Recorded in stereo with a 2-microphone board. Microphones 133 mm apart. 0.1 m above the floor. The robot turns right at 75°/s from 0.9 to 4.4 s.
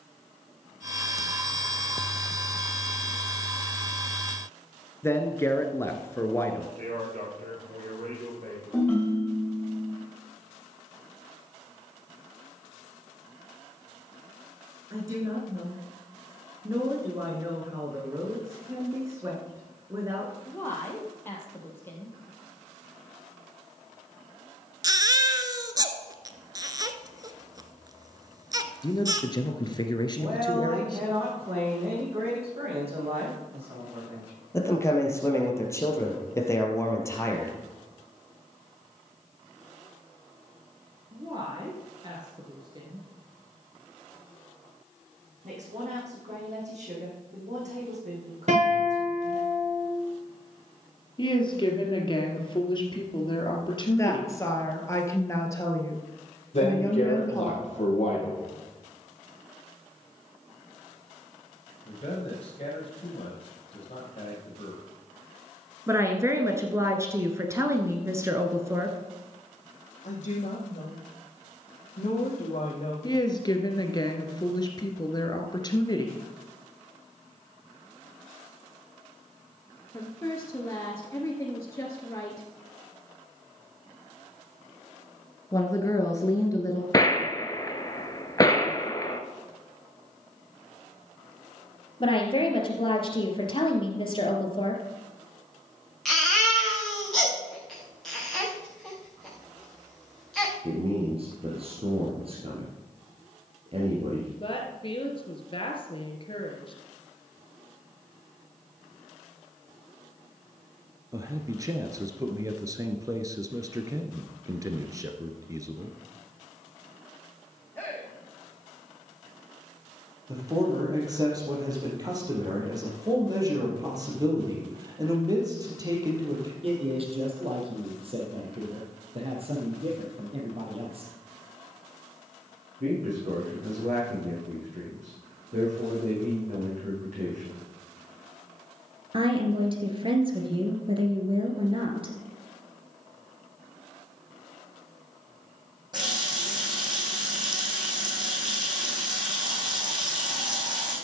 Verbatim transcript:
Then Garrett left for Whitehall. They are, Doctor. We are ready to obey. I do not know, nor do I know how the roads can be swept without... Why? Asked the Blueskin. Do you notice the general configuration well, of the two areas? Well, I cannot claim any great experience in life. Let them come in swimming with their children if they are warm and tired. Why? Asked the Blueskin. Mix one ounce of granulated sugar with one tablespoon of coconut. He has given a gang of foolish people their opportunity. That, sire, I can now tell you. Then the Garrett left for Whitehall. The gun that scatters too much does not guide the bird. But I am very much obliged to you for telling me, Mister Oglethorpe. I do not know. Nor do I know. He has given a gang of foolish people their opportunity. From first to last, everything was just right. One of the girls leaned a little. But I am very much obliged to you for telling me, Mister Oglethorpe. It means that a storm is coming. Anybody. But Felix was vastly encouraged. A happy chance has put me at the same place as Mister Kenton, continued Shepard easily. Hey! The former accepts what has been customary as a full measure of possibility and omits to take into account. It is just like you, said Vancouver, to have something different from everybody else. Beam distortion is lacking in these dreams. Therefore, they need no interpretation. I am going to be friends with you, whether you will or not.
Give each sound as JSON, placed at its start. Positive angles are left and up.
{"t": 5.0, "sound": "a man speaking", "side_deg": 20, "distance_m": 1.2}
{"t": 6.8, "sound": "a man speaking", "side_deg": -80, "distance_m": 6.0}
{"t": 8.7, "sound": "a ringtone", "side_deg": 10, "distance_m": 2.5}
{"t": 14.9, "sound": "a woman speaking", "side_deg": -25, "distance_m": 6.0}
{"t": 20.4, "sound": "a woman speaking", "side_deg": 15, "distance_m": 2.5}
{"t": 24.8, "sound": "a baby crying", "side_deg": -30, "distance_m": 0.7}
{"t": 28.8, "sound": "a man speaking", "side_deg": 35, "distance_m": 1.4}
{"t": 30.2, "sound": "a man speaking", "side_deg": -45, "distance_m": 6.0}
{"t": 34.5, "sound": "a man speaking", "side_deg": 20, "distance_m": 2.0}
{"t": 41.1, "sound": "a woman speaking", "side_deg": -35, "distance_m": 2.0}
{"t": 45.4, "sound": "a woman speaking", "side_deg": -60, "distance_m": 5.5}
{"t": 48.5, "sound": "a guitar", "side_deg": -55, "distance_m": 6.5}
{"t": 51.2, "sound": "a woman speaking", "side_deg": 35, "distance_m": 2.5}
{"t": 54.0, "sound": "a woman speaking", "side_deg": 20, "distance_m": 1.9}
{"t": 56.5, "sound": "a man speaking", "side_deg": 50, "distance_m": 4.0}
{"t": 61.9, "sound": "a man speaking", "side_deg": 45, "distance_m": 5.0}
{"t": 65.9, "sound": "a woman speaking", "side_deg": -20, "distance_m": 1.3}
{"t": 70.0, "sound": "a woman speaking", "side_deg": 60, "distance_m": 4.5}
{"t": 73.0, "sound": "a woman speaking", "side_deg": 30, "distance_m": 1.4}
{"t": 79.9, "sound": "a woman speaking", "side_deg": 20, "distance_m": 1.5}
{"t": 85.5, "sound": "a woman speaking", "side_deg": 25, "distance_m": 1.3}
{"t": 86.9, "sound": "a gunshot", "side_deg": 25, "distance_m": 0.9}
{"t": 92.0, "sound": "a woman speaking", "side_deg": 40, "distance_m": 1.9}
{"t": 96.0, "sound": "a baby crying", "side_deg": 5, "distance_m": 4.5}
{"t": 100.6, "sound": "a man speaking", "side_deg": -45, "distance_m": 2.5}
{"t": 104.4, "sound": "a woman speaking", "side_deg": 40, "distance_m": 1.8}
{"t": 111.1, "sound": "a man speaking", "side_deg": -25, "distance_m": 1.3}
{"t": 117.8, "sound": "a man speaking", "side_deg": 15, "distance_m": 6.0}
{"t": 120.3, "sound": "a man speaking", "side_deg": -30, "distance_m": 3.0}
{"t": 126.6, "sound": "a man speaking", "side_deg": -45, "distance_m": 3.5}
{"t": 132.8, "sound": "a man speaking", "side_deg": -60, "distance_m": 5.5}
{"t": 139.1, "sound": "a woman speaking", "side_deg": -40, "distance_m": 2.0}
{"t": 145.9, "sound": "a running tap", "side_deg": -30, "distance_m": 3.5}